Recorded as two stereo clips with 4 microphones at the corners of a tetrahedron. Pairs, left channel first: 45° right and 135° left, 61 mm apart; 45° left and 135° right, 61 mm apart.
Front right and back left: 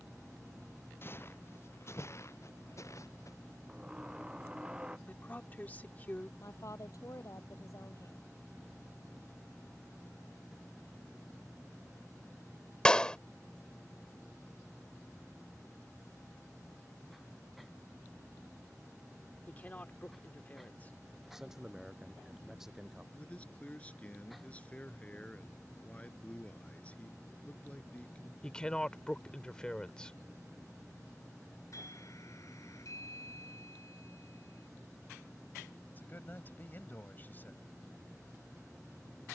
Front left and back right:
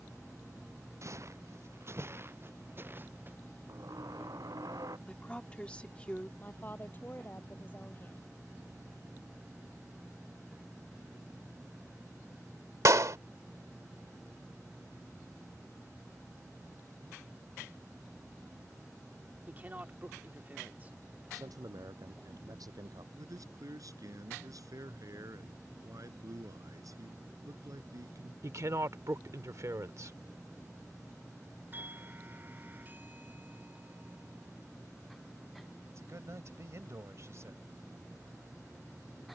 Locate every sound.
1.0 s footsteps: 100° right; by 3.4 s 75° right
3.7 s a squeak: 150° right
5.1 s a woman speaking: 10° right
6.4 s a woman speaking: 10° right
12.8 s a clap: 120° right
19.5 s a woman speaking: 90° right
21.3 s a man speaking: 140° right
23.1 s a man speaking: 115° right
28.4 s a woman speaking: 120° right
31.7 s a doorbell: 75° right
35.9 s a man speaking: 100° right